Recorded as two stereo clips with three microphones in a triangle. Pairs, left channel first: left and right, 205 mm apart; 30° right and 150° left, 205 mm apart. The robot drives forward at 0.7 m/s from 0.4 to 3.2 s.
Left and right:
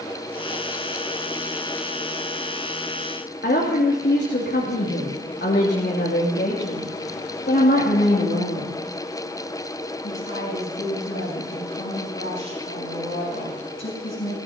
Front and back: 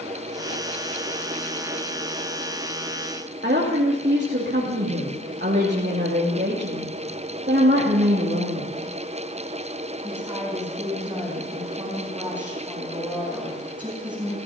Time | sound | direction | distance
3.4 | a woman speaking | 120° left | 2.5 m
10.0 | a woman speaking | 65° left | 8 m